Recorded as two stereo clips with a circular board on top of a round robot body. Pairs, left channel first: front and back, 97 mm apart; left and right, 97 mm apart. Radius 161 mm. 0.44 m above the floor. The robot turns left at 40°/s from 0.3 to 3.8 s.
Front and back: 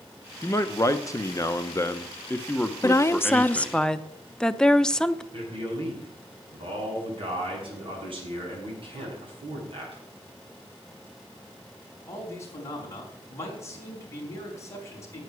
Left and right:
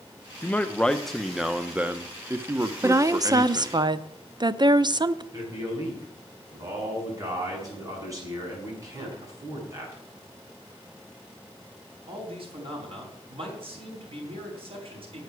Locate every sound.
0.4 s a man speaking: 30° left, 0.9 m; by 3.8 s 105° right, 0.9 m
2.8 s a woman speaking: 40° right, 0.9 m; by 5.2 s 80° right, 0.9 m
5.3 s a man speaking: 145° right, 7 m
12.1 s a man speaking: 60° right, 4.5 m